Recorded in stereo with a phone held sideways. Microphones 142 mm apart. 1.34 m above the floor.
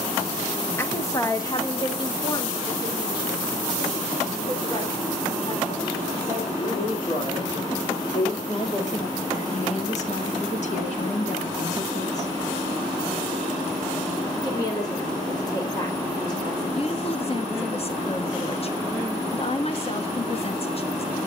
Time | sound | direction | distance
0.8 | a woman speaking | 20° left (ahead or behind) | 1.1 m
6.6 | a man speaking | 35° left (ahead or behind) | 3.5 m
8.5 | a woman speaking | 55° left (ahead or behind) | 2.5 m
14.4 | a woman speaking | 30° left (ahead or behind) | 5 m
16.8 | a woman speaking | 45° left (ahead or behind) | 1.4 m